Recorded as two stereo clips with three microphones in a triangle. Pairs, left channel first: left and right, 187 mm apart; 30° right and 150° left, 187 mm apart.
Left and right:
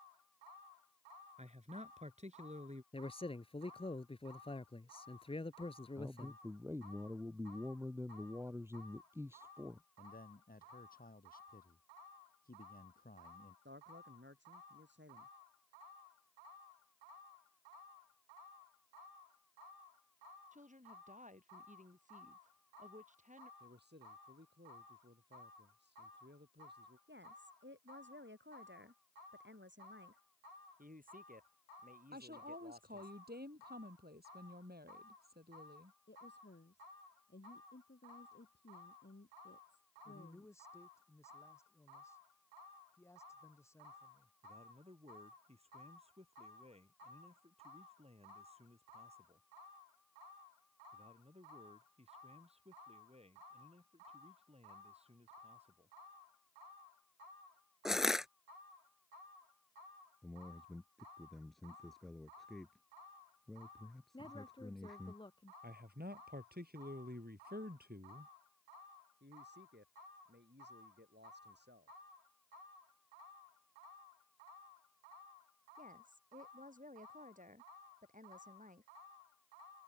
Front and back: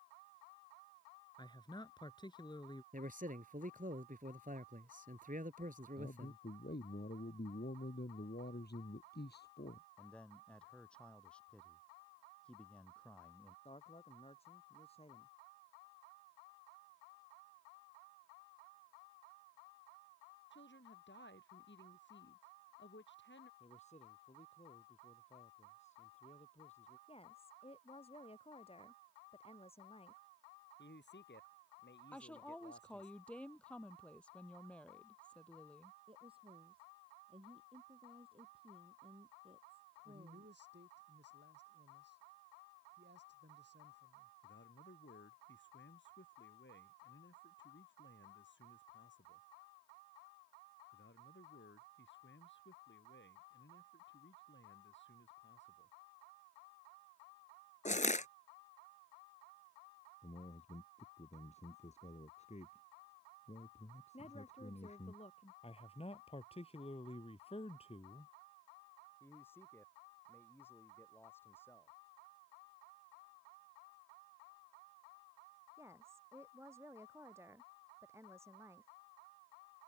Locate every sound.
1.4 s a man speaking: 80° right
2.9 s a man speaking: 135° left
6.0 s a man speaking: 15° right
10.0 s a man speaking: 55° left
13.7 s a man speaking: 85° right
20.5 s a woman speaking: 40° right
23.6 s a man speaking: 80° right
27.1 s a woman speaking: 90° right
30.8 s a man speaking: 50° right
32.1 s a woman speaking: 115° right
36.1 s a woman speaking: 95° left
40.0 s a man speaking: 165° left
44.4 s a man speaking: 35° right
50.9 s a man speaking: 35° right
57.9 s crushing: 5° right
60.2 s a man speaking: straight ahead
64.1 s a woman speaking: 25° left
65.6 s a man speaking: 80° right
69.2 s a man speaking: 110° right
75.8 s a woman speaking: 135° right